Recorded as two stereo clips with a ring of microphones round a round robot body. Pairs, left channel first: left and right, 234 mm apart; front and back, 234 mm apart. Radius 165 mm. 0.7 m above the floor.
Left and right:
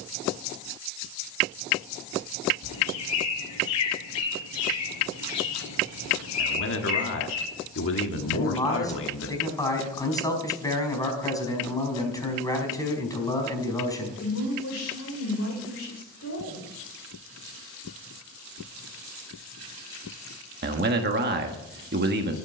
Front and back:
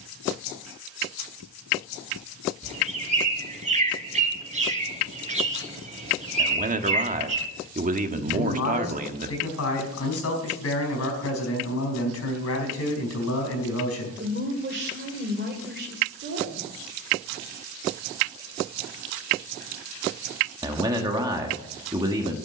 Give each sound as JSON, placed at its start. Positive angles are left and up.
{"t": 2.6, "sound": "a bird", "azimuth_deg": 120, "distance_m": 2.5}
{"t": 6.4, "sound": "a man speaking", "azimuth_deg": 130, "distance_m": 1.4}
{"t": 8.3, "sound": "a man speaking", "azimuth_deg": 15, "distance_m": 4.5}
{"t": 14.2, "sound": "a woman speaking", "azimuth_deg": 135, "distance_m": 2.5}
{"t": 20.6, "sound": "a man speaking", "azimuth_deg": -110, "distance_m": 1.3}